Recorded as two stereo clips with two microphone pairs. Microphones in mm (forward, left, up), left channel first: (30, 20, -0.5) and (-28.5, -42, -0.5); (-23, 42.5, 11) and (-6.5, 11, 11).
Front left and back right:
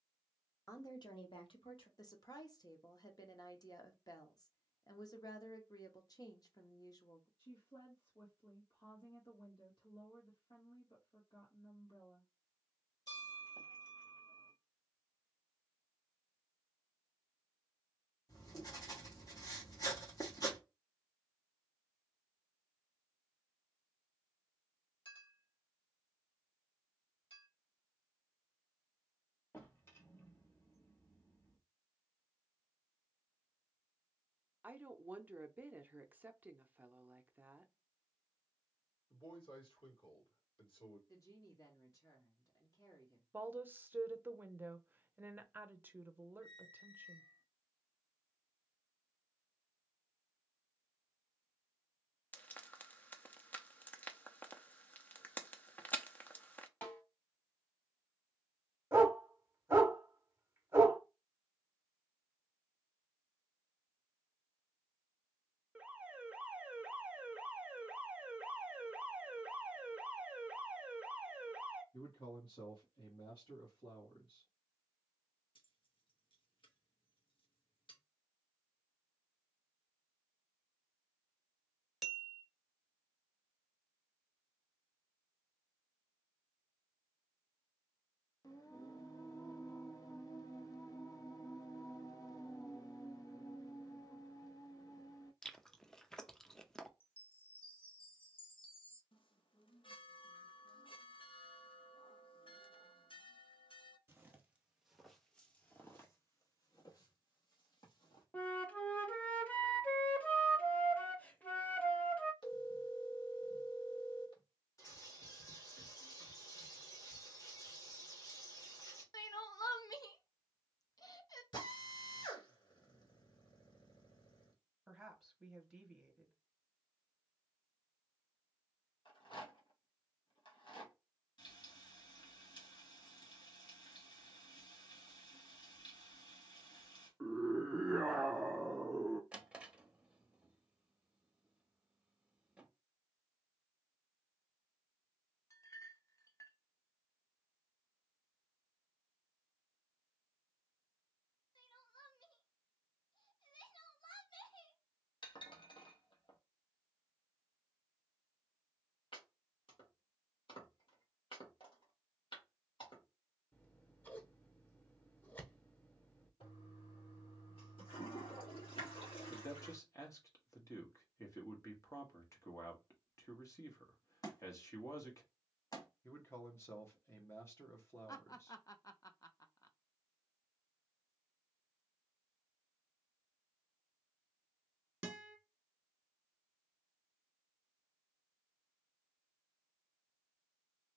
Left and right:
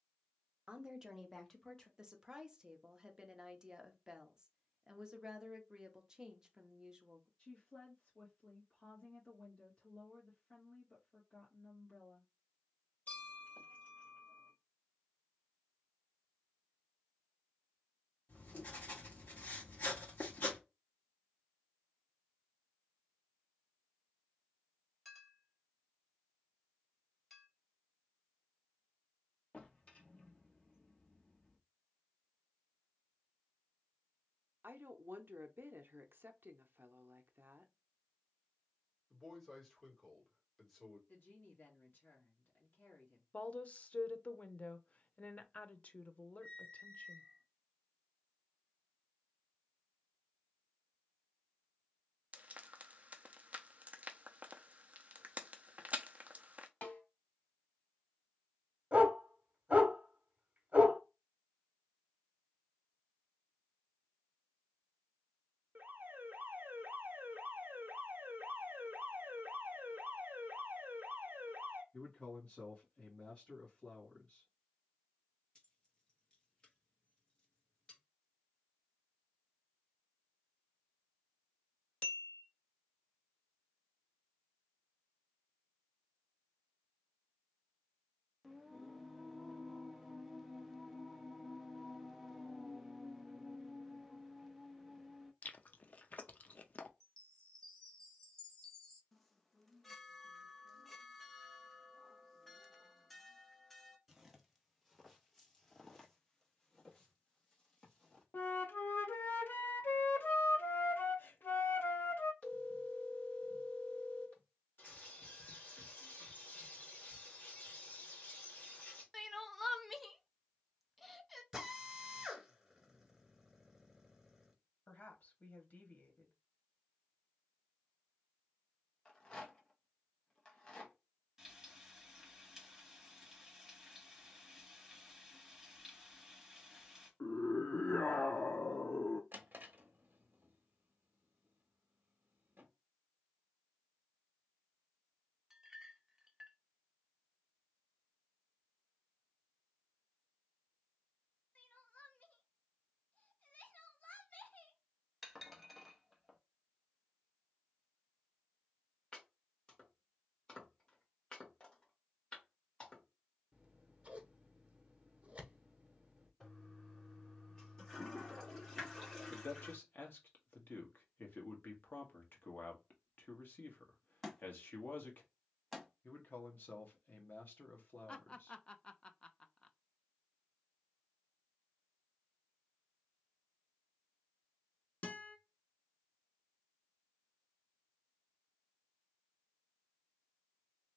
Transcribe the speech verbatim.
On their journey back to Portray, the surprise table had been an idea of Belle's, and was a rather agreeable change from the usual. She fled swiftly, pausing at the window to lower the friendly but forgotten umbrella. I don't wonder a bit at her accepting a fellow like that. The boy's eyes twinkled, and so the genie then returned and carried him. Baldo stood at the window in an attitude of alert attention. He would call himself a master of flowers. Perhaps we have deviated. The Duchess asked the Duke if it would be proper to go out to receive her, as she was a... He would call himself a master of flowers.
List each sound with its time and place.
0.7 s a woman speaking: 5° right, 0.9 m; by 1.9 s 50° left, 1.5 m
2.0 s a woman speaking: 5° left, 0.9 m
7.4 s a woman speaking: 60° left, 1.7 m
13.1 s a bell: 80° left, 2 m
18.3 s writing: 90° left, 1.6 m
25.1 s a clink: 35° left, 1.9 m
29.5 s a drawer: 95° left, 1.2 m
34.6 s a woman speaking: 65° right, 0.6 m
39.1 s a man speaking: 35° left, 2 m
41.1 s a woman speaking: 95° left, 1.6 m
43.3 s a woman speaking: 160° left, 0.6 m
46.4 s a squeak: 65° left, 1.2 m
52.3 s frying: 25° right, 0.5 m
56.8 s a snare drum: 110° left, 1.9 m
58.9 s a dog barking: 85° right, 1.1 m
65.8 s an alarm: 55° right, 0.7 m
71.9 s a man speaking: 55° left, 1.9 m
75.5 s keys jangling: 60° left, 1.2 m
82.0 s a bell: 140° left, 1.1 m
88.4 s singing: 35° left, 0.6 m
95.4 s chewing: 130° left, 0.5 m
97.0 s a chime: 45° left, 1.3 m
99.1 s a chime: 35° left, 0.7 m
104.1 s footsteps: 150° right, 1.3 m; by 108.2 s 55° left, 2.5 m
108.3 s a flute: 120° left, 0.7 m
112.4 s a phone ringing: 70° left, 1.9 m
114.8 s a bird: 95° left, 1.7 m
119.1 s crying: 30° left, 0.6 m
121.5 s a drill: 15° left, 2.5 m
124.9 s a woman speaking: 145° left, 1.4 m
129.1 s a rattle: 55° left, 1.3 m
131.4 s frying: 20° left, 2.5 m
137.2 s a scream: 140° left, 0.5 m
139.3 s a drawer: 60° right, 0.9 m
145.5 s a clink: 10° left, 0.5 m
151.6 s crying: 75° left, 0.8 m
155.2 s dishes clattering: 30° left, 0.9 m
159.1 s chopping: 60° left, 1.9 m
163.5 s scissors: 20° right, 1.0 m
166.4 s a toilet flushing: 45° left, 1.9 m
169.3 s a man speaking: 100° left, 1.3 m
174.2 s a thud: 40° left, 1.4 m
176.0 s a man speaking: 105° left, 1.2 m
178.1 s laughter: 75° left, 0.6 m
185.0 s a guitar: 155° left, 1.4 m